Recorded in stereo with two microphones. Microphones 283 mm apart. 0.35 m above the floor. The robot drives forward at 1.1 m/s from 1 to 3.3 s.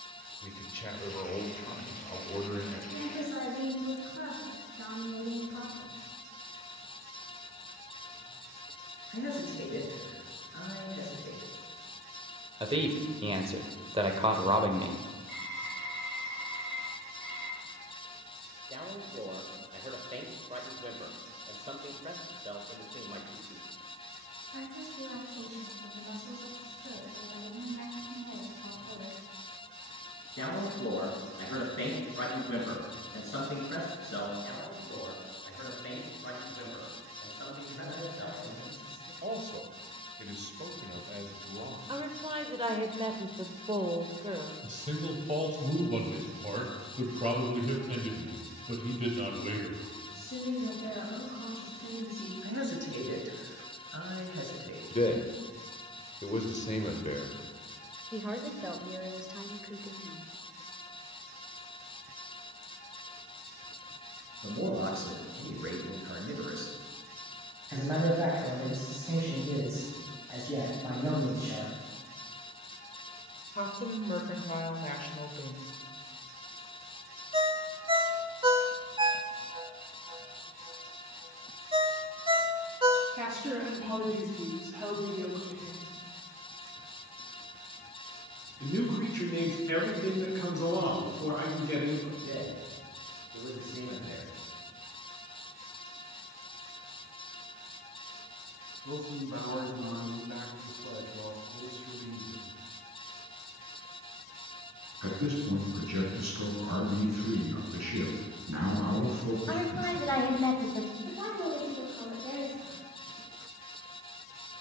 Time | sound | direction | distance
0.4 | a man speaking | 10° left (ahead or behind) | 1.5 m
2.9 | a woman speaking | 45° right (ahead or behind) | 4 m
9.1 | a woman speaking | 40° left (ahead or behind) | 4.5 m
12.6 | a man speaking | 20° right (ahead or behind) | 1.1 m
15.3 | typing on a keyboard | 5° left (ahead or behind) | 5 m
18.7 | a man speaking | 25° right (ahead or behind) | 1.2 m
24.5 | a woman speaking | 60° right (ahead or behind) | 2.5 m
30.4 | a man speaking | 50° left (ahead or behind) | 2.5 m
34.4 | a man speaking | 50° left (ahead or behind) | 2 m
37.7 | a man speaking | 50° right (ahead or behind) | 2.5 m
39.2 | a man speaking | 35° right (ahead or behind) | 1.2 m
41.9 | a woman speaking | 20° right (ahead or behind) | 0.9 m
44.6 | a man speaking | 25° right (ahead or behind) | 1.6 m
50.1 | a woman speaking | 35° left (ahead or behind) | 6 m
52.4 | a woman speaking | 60° right (ahead or behind) | 2.0 m
54.9 | a man speaking | 25° left (ahead or behind) | 1.1 m
58.1 | a woman speaking | 5° right (ahead or behind) | 1.1 m
64.4 | a man speaking | 50° right (ahead or behind) | 2.5 m
67.7 | a man speaking | 10° right (ahead or behind) | 2.5 m
73.5 | a woman speaking | 30° left (ahead or behind) | 1.4 m
77.3 | a ringtone | 20° right (ahead or behind) | 0.8 m
83.2 | a woman speaking | 30° right (ahead or behind) | 5.5 m
88.6 | a man speaking | 10° left (ahead or behind) | 4 m
92.2 | a man speaking | 75° right (ahead or behind) | 5.5 m
98.8 | a man speaking | 60° right (ahead or behind) | 1.9 m
105.0 | a man speaking | 75° right (ahead or behind) | 4.5 m
109.5 | a woman speaking | 15° left (ahead or behind) | 2 m
111.0 | a woman speaking | 20° right (ahead or behind) | 2.5 m